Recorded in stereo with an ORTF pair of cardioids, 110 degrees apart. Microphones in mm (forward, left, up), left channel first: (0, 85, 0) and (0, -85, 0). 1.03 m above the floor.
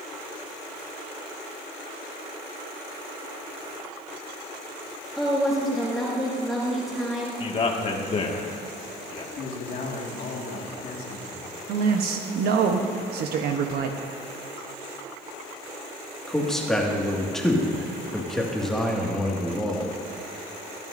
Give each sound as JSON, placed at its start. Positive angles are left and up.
{"t": 5.2, "sound": "a woman speaking", "azimuth_deg": 0, "distance_m": 2.5}
{"t": 7.4, "sound": "a man speaking", "azimuth_deg": 40, "distance_m": 1.8}
{"t": 9.3, "sound": "a man speaking", "azimuth_deg": 65, "distance_m": 2.5}
{"t": 11.7, "sound": "a man speaking", "azimuth_deg": -65, "distance_m": 1.0}
{"t": 16.3, "sound": "a man speaking", "azimuth_deg": 5, "distance_m": 1.8}